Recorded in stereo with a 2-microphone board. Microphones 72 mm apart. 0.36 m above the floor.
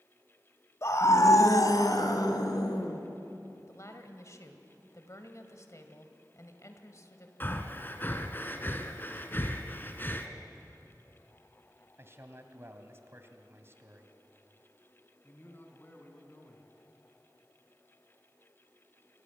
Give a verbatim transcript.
The ladder in the chute, the burning of the stable, and the entrance to the... I shall not dwell in this portion of my story. You knew not where we were going.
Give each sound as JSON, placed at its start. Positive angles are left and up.
{"t": 0.8, "sound": "a scream", "side_deg": 45, "distance_m": 1.5}
{"t": 3.7, "sound": "a woman speaking", "side_deg": 45, "distance_m": 2.0}
{"t": 7.4, "sound": "breathing", "side_deg": 30, "distance_m": 1.6}
{"t": 12.0, "sound": "a man speaking", "side_deg": -40, "distance_m": 2.0}
{"t": 15.2, "sound": "a man speaking", "side_deg": 30, "distance_m": 4.0}